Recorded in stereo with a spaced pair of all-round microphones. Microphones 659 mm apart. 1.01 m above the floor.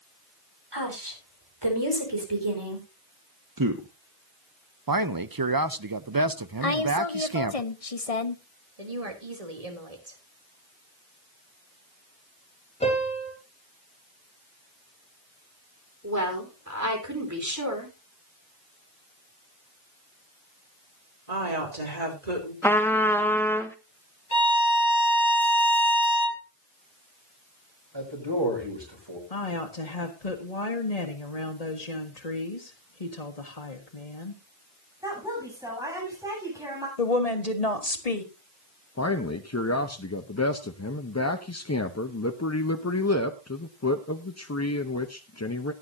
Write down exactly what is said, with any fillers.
Hush, the music is beginning. Two. Finally, curiosity got the best of him, and back he scampered. I am Sylvia Fenton, she said. Then you are easily immolate. Well, I couldn't be sure. I ought to have put... At the door he was to fall. I ought to have put wire netting around those young trees, he told the hired man. That will be so. I understand you care about... The woman did not speak. Finally, curiosity got the best of him, and back he scampered, lipperty-lipperty-lip, to the foot of the tree in which Jenny...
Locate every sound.
0.7 s a woman speaking: 40° right (ahead or behind), 4.5 m
3.6 s a man speaking: 30° right (ahead or behind), 1.2 m
4.9 s a man speaking: 35° right (ahead or behind), 0.7 m
6.6 s a woman speaking: 55° left (ahead or behind), 1.3 m
8.8 s a woman speaking: 65° right (ahead or behind), 3 m
12.8 s a piano: 10° left (ahead or behind), 3.5 m
16.0 s a woman speaking: 25° right (ahead or behind), 4 m
21.3 s a woman speaking: 80° right, 3.5 m
22.6 s a trumpet: 5° left (ahead or behind), 1.0 m
24.3 s a violin: 80° left, 2.5 m
27.9 s a man speaking: 40° right (ahead or behind), 5.5 m
29.3 s a woman speaking: 70° left (ahead or behind), 1.6 m
35.0 s a woman speaking: 5° right (ahead or behind), 9 m
37.0 s a woman speaking: 65° left (ahead or behind), 1.9 m
39.0 s a man speaking: 25° left (ahead or behind), 0.8 m